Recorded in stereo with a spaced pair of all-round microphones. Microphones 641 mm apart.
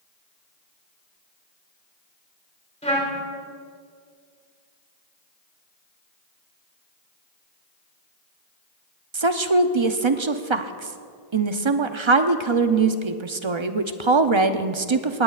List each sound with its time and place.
2.8 s a trumpet: 10° left (ahead or behind), 3.5 m
9.1 s a woman speaking: 45° right (ahead or behind), 0.7 m